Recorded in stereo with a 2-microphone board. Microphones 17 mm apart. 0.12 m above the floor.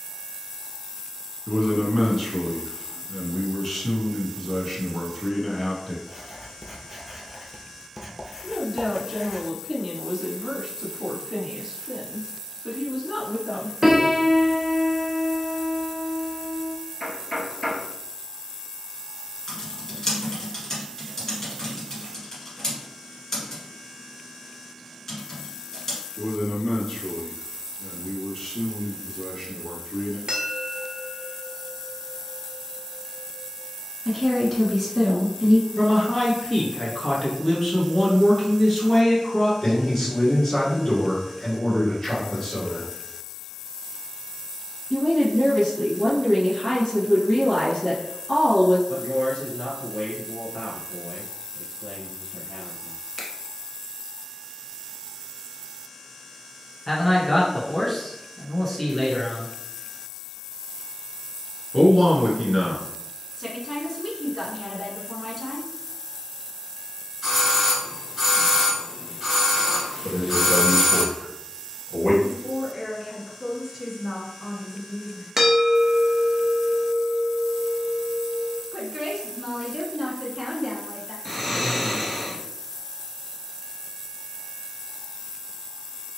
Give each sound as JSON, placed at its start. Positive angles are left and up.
{"t": 1.5, "sound": "a man speaking", "side_deg": 20, "distance_m": 1.1}
{"t": 6.1, "sound": "writing", "side_deg": -10, "distance_m": 0.9}
{"t": 8.4, "sound": "a woman speaking", "side_deg": -15, "distance_m": 1.1}
{"t": 13.8, "sound": "a piano", "side_deg": -15, "distance_m": 0.7}
{"t": 17.0, "sound": "knocking", "side_deg": 35, "distance_m": 1.5}
{"t": 19.5, "sound": "typing on a keyboard", "side_deg": 25, "distance_m": 1.7}
{"t": 26.2, "sound": "a man speaking", "side_deg": 15, "distance_m": 2.0}
{"t": 30.3, "sound": "a bell", "side_deg": -60, "distance_m": 0.8}
{"t": 34.0, "sound": "a woman speaking", "side_deg": 5, "distance_m": 1.2}
{"t": 35.8, "sound": "a man speaking", "side_deg": 20, "distance_m": 1.7}
{"t": 39.6, "sound": "a man speaking", "side_deg": 30, "distance_m": 1.9}
{"t": 44.9, "sound": "a woman speaking", "side_deg": 30, "distance_m": 1.7}
{"t": 48.9, "sound": "a man speaking", "side_deg": 35, "distance_m": 1.4}
{"t": 53.2, "sound": "a finger snap", "side_deg": 10, "distance_m": 0.9}
{"t": 56.9, "sound": "a man speaking", "side_deg": 10, "distance_m": 1.2}
{"t": 61.7, "sound": "a man speaking", "side_deg": 15, "distance_m": 1.2}
{"t": 63.4, "sound": "a woman speaking", "side_deg": 10, "distance_m": 1.1}
{"t": 67.2, "sound": "a doorbell", "side_deg": -5, "distance_m": 1.8}
{"t": 70.0, "sound": "a man speaking", "side_deg": 40, "distance_m": 1.9}
{"t": 72.2, "sound": "a woman speaking", "side_deg": -5, "distance_m": 1.4}
{"t": 75.4, "sound": "a bell", "side_deg": -20, "distance_m": 0.9}
{"t": 78.7, "sound": "a woman speaking", "side_deg": 0, "distance_m": 1.2}
{"t": 81.2, "sound": "snoring", "side_deg": 10, "distance_m": 0.8}